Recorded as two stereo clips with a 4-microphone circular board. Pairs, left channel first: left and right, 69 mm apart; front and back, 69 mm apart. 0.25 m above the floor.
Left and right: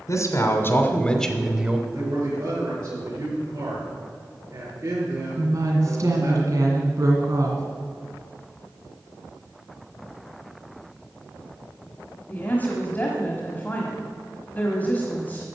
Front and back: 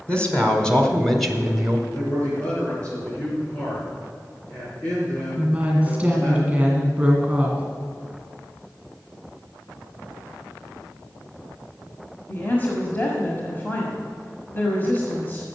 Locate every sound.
0.1 s a man speaking: 70° left, 1.7 m; by 1.8 s 110° right, 1.1 m
1.9 s a man speaking: 65° right, 4 m
5.4 s a woman speaking: 115° right, 2 m
12.3 s a woman speaking: 40° left, 1.4 m